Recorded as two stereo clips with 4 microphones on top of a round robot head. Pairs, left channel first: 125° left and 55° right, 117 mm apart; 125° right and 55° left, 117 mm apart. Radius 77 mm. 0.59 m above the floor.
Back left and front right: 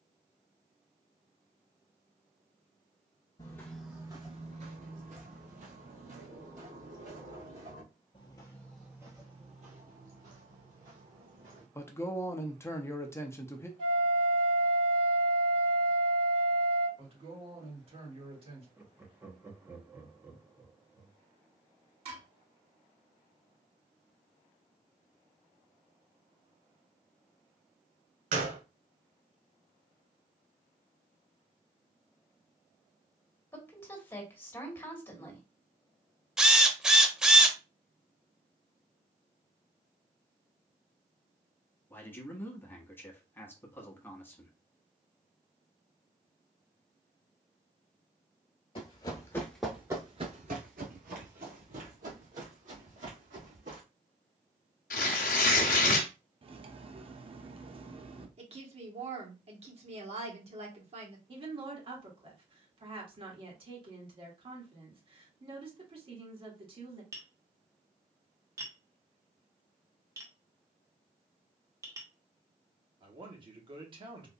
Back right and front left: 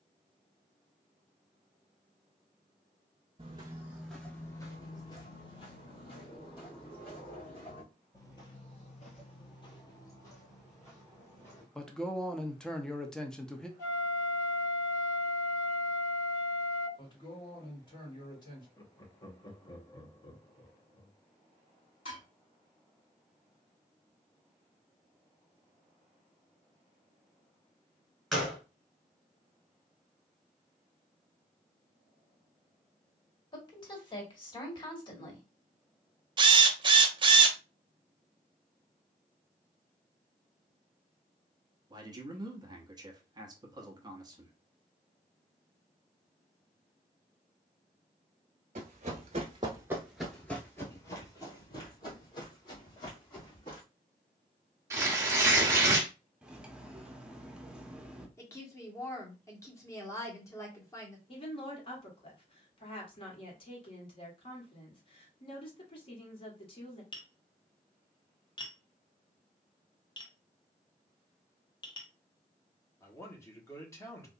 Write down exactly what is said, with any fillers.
But go on and turn your attention to him. But go on and turn your attention. Cook until thick, stirring constantly. Why did you remove the handkerchief? Asked the puzzled Coniston. It keeps me warm and keeps me alive until I can find the... Even Lord Uppercliff, perhaps not yet taken into their confidence, noticed the proceedings of the two li- I wanted you to go to town.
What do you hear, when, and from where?
3.4 s footsteps: 80° left, 0.6 m; by 7.8 s 80° right, 2.5 m
8.1 s footsteps: 170° left, 0.8 m; by 11.7 s 55° right, 2 m
11.8 s a man speaking: 155° left, 0.6 m
13.8 s a flute: 65° right, 2.5 m
17.0 s a man speaking: 80° right, 2.5 m
18.8 s laughter: 110° right, 1.0 m
22.1 s dishes clattering: 85° right, 2.5 m
28.3 s a gunshot: 40° right, 1.5 m
33.5 s a woman speaking: 165° right, 1.7 m
36.4 s a drill: 30° left, 0.7 m
41.9 s a man speaking: 65° left, 1.1 m
48.8 s running footsteps: 80° left, 0.8 m; by 53.8 s 75° right, 2.5 m
54.9 s tearing paper: 120° left, 0.7 m
56.4 s cutlery clinking: 30° right, 0.7 m
58.4 s a woman speaking: 65° right, 1.4 m
61.3 s a woman speaking: 90° right, 1.7 m
67.1 s tapping: 105° right, 1.1 m
73.0 s a man speaking: 70° right, 1.3 m